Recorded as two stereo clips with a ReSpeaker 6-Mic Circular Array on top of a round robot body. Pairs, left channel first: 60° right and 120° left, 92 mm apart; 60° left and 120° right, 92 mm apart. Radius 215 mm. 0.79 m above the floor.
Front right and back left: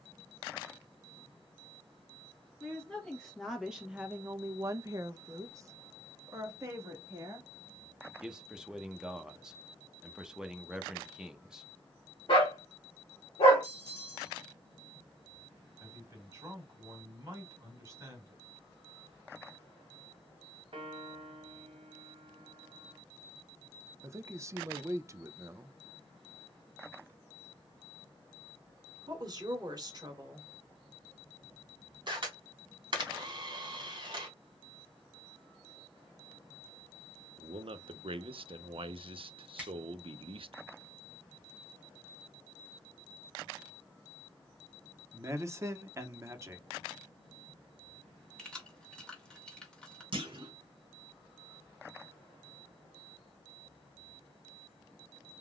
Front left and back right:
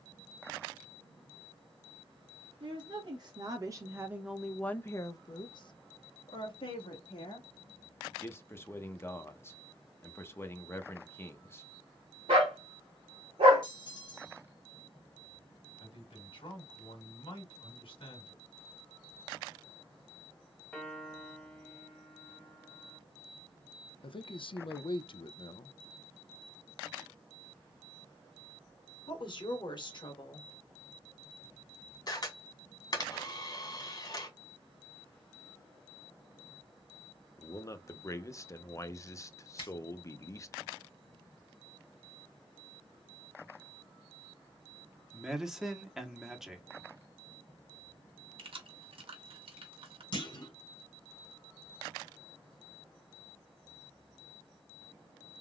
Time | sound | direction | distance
2.6 | a woman speaking | 140° right | 1.2 m
8.2 | a man speaking | 45° left | 0.9 m
12.3 | a dog barking | 95° right | 0.6 m
13.6 | a bell | 60° left | 2.0 m
15.8 | a man speaking | 65° left | 2.0 m
20.7 | a piano | 140° left | 0.9 m
24.0 | a man speaking | 65° left | 0.5 m
29.1 | a woman speaking | 80° left | 2.0 m
32.1 | a camera shutter | 95° left | 1.5 m
37.4 | a man speaking | 115° left | 0.6 m
39.6 | a finger snap | 40° left | 1.8 m
45.1 | a man speaking | 155° left | 1.1 m
48.4 | keys jangling | 140° right | 1.1 m
50.1 | a clunk | 90° left | 1.4 m